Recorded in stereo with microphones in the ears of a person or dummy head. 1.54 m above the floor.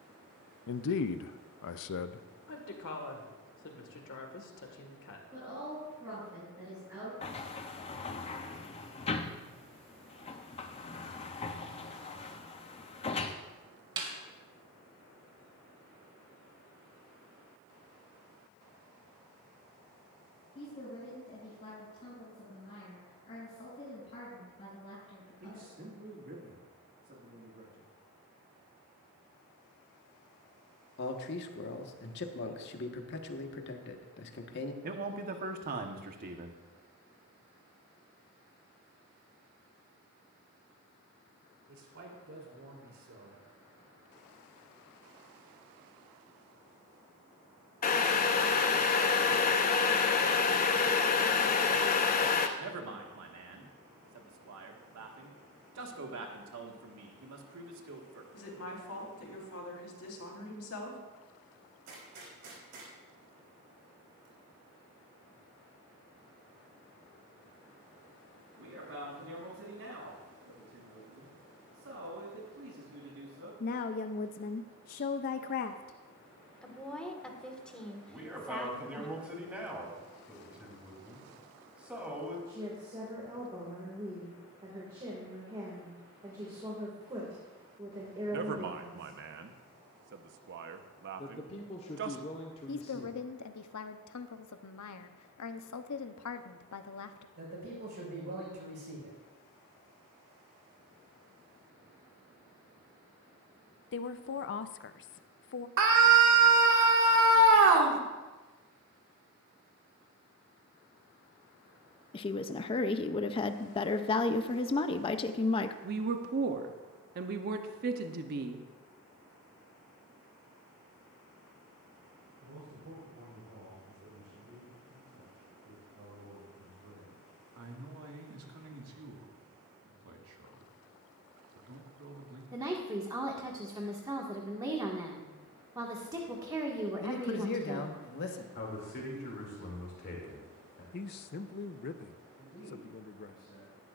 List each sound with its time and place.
0.7 s a man speaking: 70° left (ahead or behind), 0.5 m
2.5 s a woman speaking: 65° left (ahead or behind), 1.8 m
5.3 s a woman speaking: 15° right (ahead or behind), 6.5 m
7.2 s a sliding door: 25° left (ahead or behind), 0.6 m
14.0 s a snare drum: 25° right (ahead or behind), 2.0 m
20.6 s a woman speaking: 30° left (ahead or behind), 6.5 m
25.4 s a man speaking: 45° right (ahead or behind), 2 m
31.0 s a man speaking: 60° left (ahead or behind), 1.4 m
34.8 s a man speaking: 40° right (ahead or behind), 1.1 m
41.7 s a man speaking: 65° right (ahead or behind), 3.5 m
47.8 s boiling: 40° left (ahead or behind), 0.8 m
52.6 s a man speaking: 80° right, 1.7 m
58.3 s a woman speaking: 80° left, 4 m
61.9 s a gunshot: 55° right (ahead or behind), 4 m
68.6 s a man speaking: 75° right (ahead or behind), 7 m
73.6 s a woman speaking: 45° left (ahead or behind), 0.5 m
76.6 s a woman speaking: 5° left (ahead or behind), 1.7 m
78.1 s a man speaking: 10° right (ahead or behind), 3.5 m
82.5 s a woman speaking: 20° right (ahead or behind), 2 m
88.3 s a man speaking: 60° right (ahead or behind), 1.0 m
91.2 s a man speaking: 30° left (ahead or behind), 1.1 m
92.7 s a woman speaking: 80° left, 0.9 m
97.4 s a man speaking: 50° right (ahead or behind), 5.5 m
103.9 s a woman speaking: 60° left (ahead or behind), 0.6 m
105.8 s a scream: 65° right (ahead or behind), 2.0 m
112.1 s a woman speaking: 30° left (ahead or behind), 0.6 m
115.8 s a woman speaking: 50° right (ahead or behind), 0.8 m
122.4 s a man speaking: 75° right (ahead or behind), 4 m
127.5 s a man speaking: 80° right, 2.0 m
132.5 s a woman speaking: 15° right (ahead or behind), 1.8 m
137.0 s a man speaking: 55° left (ahead or behind), 1.4 m
138.6 s a man speaking: 50° left (ahead or behind), 2.5 m
140.9 s a man speaking: 50° left (ahead or behind), 0.6 m
142.3 s a man speaking: 20° left (ahead or behind), 5.5 m